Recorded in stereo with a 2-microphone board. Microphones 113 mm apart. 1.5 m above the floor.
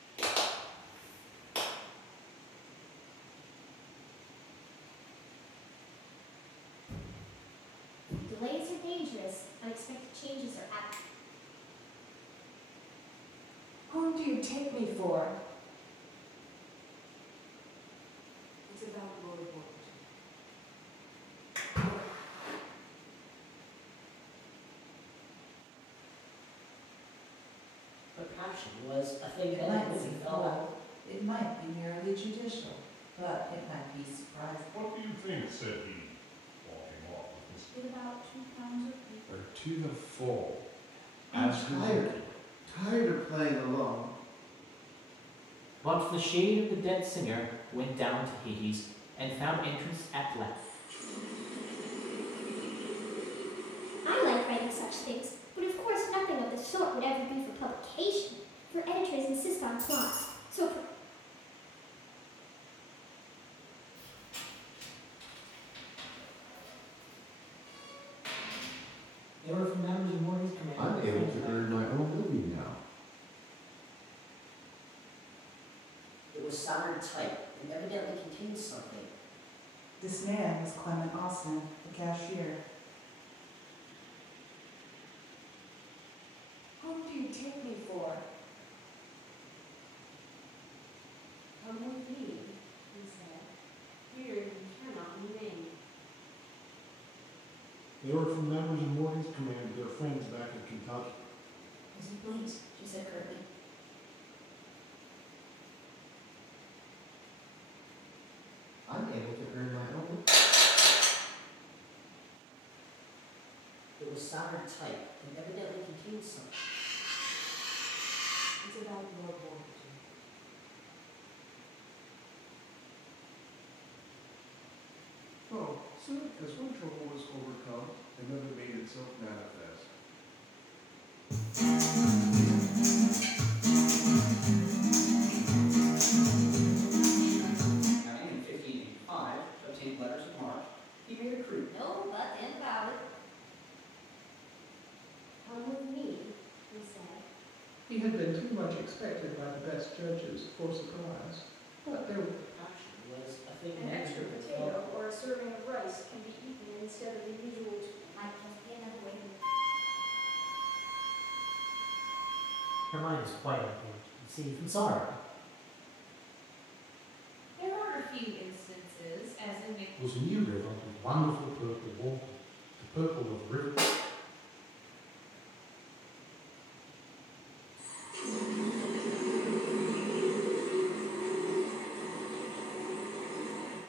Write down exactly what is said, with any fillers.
Delays are dangerous. Unexpected changes are apt. Whom do you take me for? It's about Lord Warburton. But passion was a thing that might be well, it might be merely judicial, but it might be surprising. What do you think, said he, walking off with his... It's about two pounds of paper. To the full. I'm As tired. Tired of playing alone. But the shade of the dead singer went down to Hades and found entrance at length. I like writing such things, but of course nothing of the sort would ever be for publication, for editors insist on plots, so for... They were from members of Morgan's command. I'm able to earn my own living now. It was soldered tight and evidently contained something. This man was Clement Austin, the cashier. Whom do you take me for? Come with me, he said. Here you cannot remain. They were from members of Morgan's command, their friends back in Kentucky. Listen, please, she said curtly. I'm able to earn my own. It was soldered tight and evidently contained something. It's about Lord Warburton. Oh, soon as one trouble was overcome, another made itself manifest. Having in fifteen eighty-five obtained letters of marque, he made a crew. No, but then about it. Come with me, he said. He had been too much expected by the best judges for surprise, but there was was a thing. An extra potato or a serving of rice can be eaten instead of the usual. Might just be another way to. Her mind is quite unhinged. You see, from sorrow. There are a few instances, as in the was a new river with wonderful purple water, the purple of river.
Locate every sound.
0.2 s a crack: 10° left (ahead or behind), 0.8 m
6.9 s a thud: 35° right (ahead or behind), 1.8 m
8.3 s a woman speaking: 75° left (ahead or behind), 0.7 m
10.9 s a finger snap: 5° left (ahead or behind), 0.6 m
13.9 s a woman speaking: 50° right (ahead or behind), 0.6 m
18.7 s a woman speaking: 30° right (ahead or behind), 1.2 m
21.6 s a splash: 45° right (ahead or behind), 1.6 m
28.2 s a man speaking: 60° right (ahead or behind), 1.4 m
29.5 s a woman speaking: 65° right (ahead or behind), 1.4 m
34.7 s a man speaking: 30° right (ahead or behind), 1.1 m
37.7 s a woman speaking: 30° right (ahead or behind), 0.9 m
39.3 s a man speaking: 65° right (ahead or behind), 0.5 m
41.3 s a man speaking: 45° left (ahead or behind), 0.7 m
45.8 s a man speaking: 15° right (ahead or behind), 0.8 m
50.5 s a running tap: 60° right (ahead or behind), 1.6 m
54.0 s a woman speaking: 75° left (ahead or behind), 0.5 m
59.8 s a dropped coin: 30° right (ahead or behind), 1.2 m
64.0 s a squeak: 10° left (ahead or behind), 0.7 m
69.4 s a man speaking: 50° right (ahead or behind), 1.3 m
70.8 s a man speaking: 55° right (ahead or behind), 0.7 m
76.3 s a man speaking: 70° right (ahead or behind), 1.6 m
80.0 s a woman speaking: 55° left (ahead or behind), 0.6 m
86.8 s a woman speaking: 75° left (ahead or behind), 0.6 m
91.6 s a woman speaking: 70° right (ahead or behind), 1.6 m
98.0 s a man speaking: centre (ahead or behind), 0.6 m
101.9 s a woman speaking: 55° right (ahead or behind), 1.1 m
108.9 s a man speaking: 50° right (ahead or behind), 1.2 m
110.3 s a camera shutter: 40° left (ahead or behind), 0.6 m
114.0 s a man speaking: 50° right (ahead or behind), 1.2 m
116.5 s cutlery clinking: 45° right (ahead or behind), 0.9 m
118.6 s a woman speaking: 50° right (ahead or behind), 1.2 m
125.5 s a man speaking: 5° right (ahead or behind), 0.8 m
131.3 s a guitar: 25° right (ahead or behind), 0.7 m
138.0 s a man speaking: 75° right (ahead or behind), 1.5 m
141.7 s a woman speaking: 60° left (ahead or behind), 0.5 m
145.4 s a woman speaking: 15° right (ahead or behind), 1.0 m
147.9 s a woman speaking: 35° right (ahead or behind), 0.8 m
152.3 s a man speaking: 60° right (ahead or behind), 1.1 m
153.8 s a woman speaking: 20° right (ahead or behind), 0.8 m
158.0 s a woman speaking: 60° right (ahead or behind), 1.2 m
159.4 s a flute: 25° right (ahead or behind), 0.8 m
162.9 s a man speaking: 20° left (ahead or behind), 0.7 m
167.6 s a woman speaking: 70° left (ahead or behind), 0.9 m
170.0 s a man speaking: 30° right (ahead or behind), 1.1 m
173.8 s a snare drum: 20° left (ahead or behind), 0.9 m
177.8 s a running tap: 35° right (ahead or behind), 0.9 m